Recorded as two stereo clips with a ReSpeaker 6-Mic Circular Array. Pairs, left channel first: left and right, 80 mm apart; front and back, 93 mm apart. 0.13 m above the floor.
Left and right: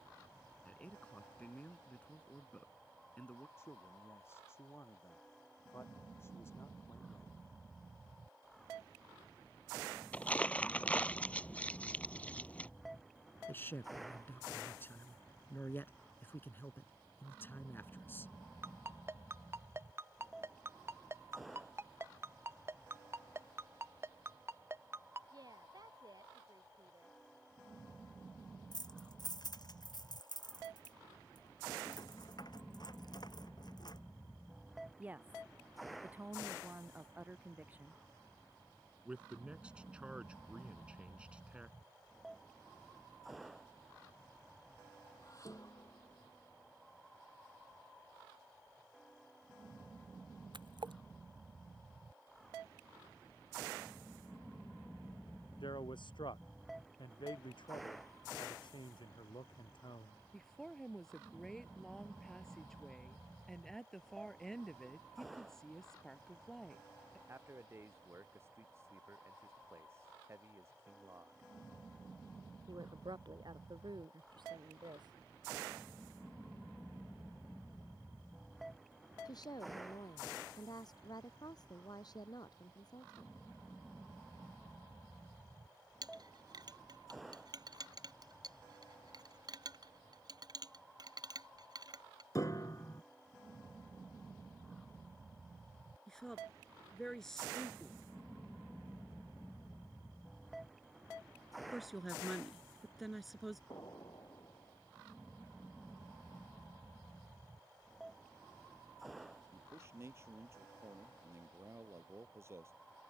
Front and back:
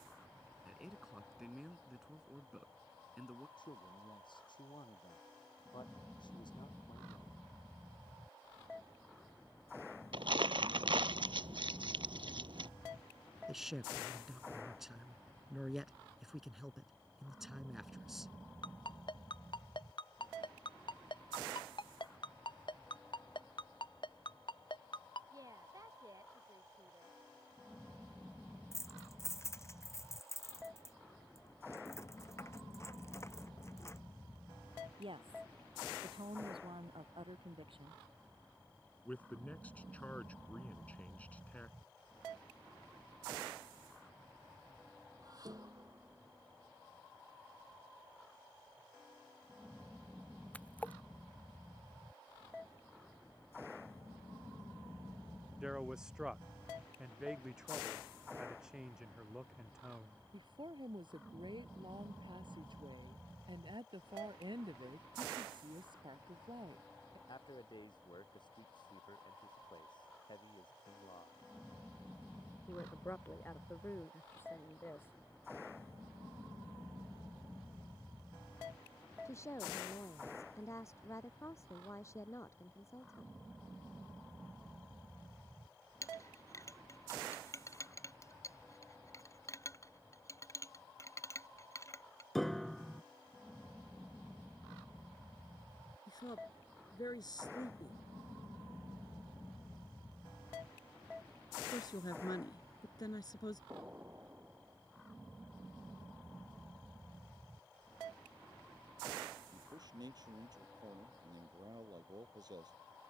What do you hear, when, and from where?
0.7 s a man speaking: 110° left
3.6 s a man speaking: 30° left
10.1 s crumpling: 160° left
13.5 s a man speaking: 100° left
18.6 s a ringtone: 30° right
25.3 s a woman speaking: 130° right
28.7 s keys jangling: 60° left
35.0 s a woman speaking: 160° right
39.0 s a man speaking: 40° right
45.2 s dishes clattering: 135° left
50.5 s a splash: 75° right
55.6 s a man speaking: 95° left
60.3 s a woman speaking: 175° left
67.3 s a man speaking: 35° right
72.7 s a woman speaking: 65° right
79.2 s a woman speaking: 60° left
86.0 s a clink: 55° right
92.3 s a piano: 85° left
96.1 s a woman speaking: 10° left
101.7 s a woman speaking: straight ahead
103.7 s an explosion: 120° left
109.5 s a man speaking: 145° right